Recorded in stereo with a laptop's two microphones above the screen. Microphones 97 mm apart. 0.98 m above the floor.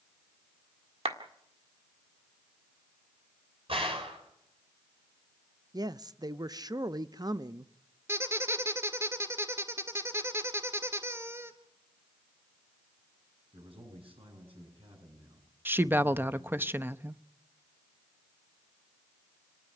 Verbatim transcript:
Yes, they were surely coming. There was only silence in the cabin now. She babbled out a question at him.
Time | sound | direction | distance
1.1 | a clap | 85° right | 1.7 m
3.7 | a gunshot | 65° right (ahead or behind) | 4.5 m
5.7 | a woman speaking | 40° right (ahead or behind) | 0.6 m
8.1 | a squeak | 25° right (ahead or behind) | 1.7 m
13.5 | a man speaking | 65° right (ahead or behind) | 8.5 m
15.7 | a woman speaking | 20° right (ahead or behind) | 0.8 m